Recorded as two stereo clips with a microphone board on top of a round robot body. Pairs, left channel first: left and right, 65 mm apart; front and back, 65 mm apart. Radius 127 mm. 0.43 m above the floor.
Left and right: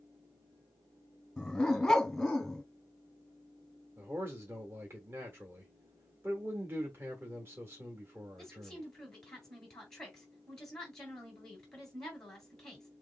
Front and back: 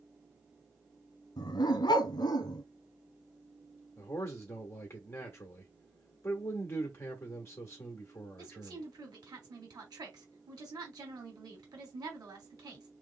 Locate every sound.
1.4 s a dog barking: 5° left, 0.9 m
4.0 s a man speaking: 40° right, 1.7 m
8.4 s a woman speaking: 175° left, 3.5 m